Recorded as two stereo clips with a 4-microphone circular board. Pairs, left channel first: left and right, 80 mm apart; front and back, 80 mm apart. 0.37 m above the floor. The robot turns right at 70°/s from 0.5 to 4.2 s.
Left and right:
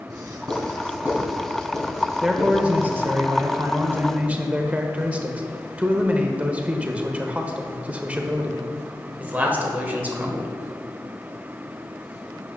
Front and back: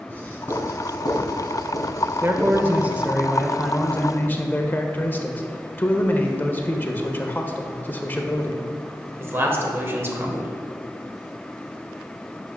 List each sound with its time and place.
0.1 s writing: 60° right, 3.5 m; by 3.0 s 120° left, 3.5 m
2.2 s a man speaking: 175° right, 0.9 m; by 8.6 s 35° right, 0.9 m
9.2 s a man speaking: 145° right, 1.6 m